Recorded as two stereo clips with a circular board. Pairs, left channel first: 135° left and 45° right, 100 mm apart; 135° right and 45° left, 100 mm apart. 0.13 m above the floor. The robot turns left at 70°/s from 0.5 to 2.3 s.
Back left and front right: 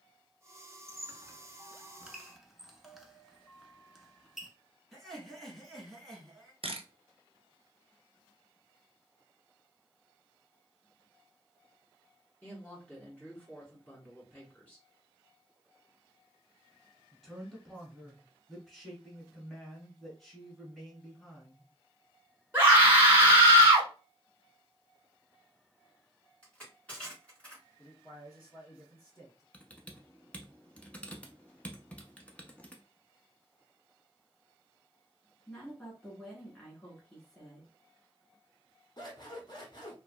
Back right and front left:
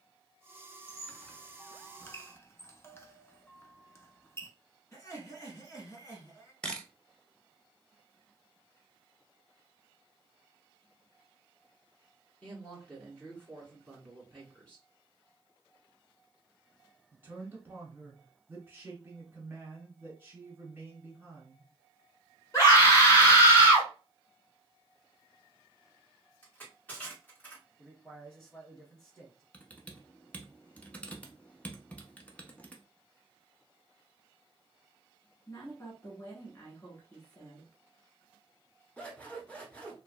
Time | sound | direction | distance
0.9 | a squeak | 30° right | 0.6 m
4.9 | laughter | 140° right | 1.2 m
6.6 | a camera shutter | 55° right | 0.6 m
12.4 | a woman speaking | 170° left | 1.3 m
17.1 | a man speaking | 50° left | 1.1 m
22.5 | a scream | 105° right | 1.6 m
26.4 | crushing | 175° right | 1.5 m
27.8 | a man speaking | 145° left | 1.4 m
29.5 | typing on a keyboard | 175° right | 0.6 m
35.5 | a woman speaking | 150° right | 1.1 m
39.0 | scissors | 155° left | 0.9 m